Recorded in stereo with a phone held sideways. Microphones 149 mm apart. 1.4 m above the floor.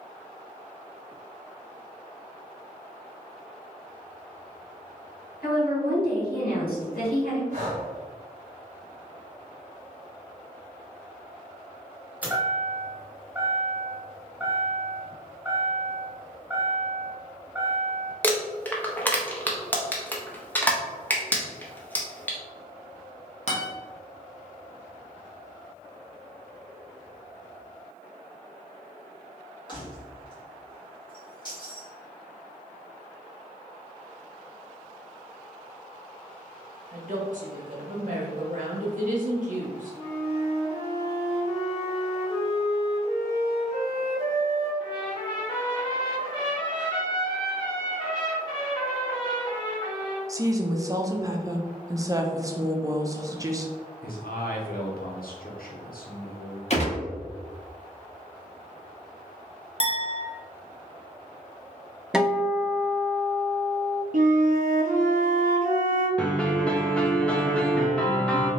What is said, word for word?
However, one day he announced that he had... I don't see a bit of a merry-go-round if it isn't used. Season with salt and pepper and serve with small boiled sausages. His eye fell upon the structure of the single.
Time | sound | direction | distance
5.4 | a woman speaking | 80° left | 2.0 m
7.5 | breathing | 55° right (ahead or behind) | 1.6 m
12.2 | a chime | 10° right (ahead or behind) | 1.3 m
18.2 | crumpling | 10° left (ahead or behind) | 0.8 m
23.5 | a guitar | 50° left (ahead or behind) | 1.1 m
29.7 | keys jangling | 30° left (ahead or behind) | 1.5 m
36.9 | a woman speaking | 60° right (ahead or behind) | 1.5 m
40.0 | a flute | 20° left (ahead or behind) | 1.5 m
44.8 | a trumpet | 30° left (ahead or behind) | 1.5 m
50.3 | a woman speaking | 20° right (ahead or behind) | 0.6 m
54.0 | a man speaking | 75° left (ahead or behind) | 1.1 m
56.7 | a gunshot | 50° left (ahead or behind) | 1.1 m
59.8 | a clink | 40° left (ahead or behind) | 0.7 m
62.1 | a guitar | 5° right (ahead or behind) | 0.5 m
64.1 | a flute | 65° right (ahead or behind) | 0.7 m
66.2 | a piano | 5° left (ahead or behind) | 0.7 m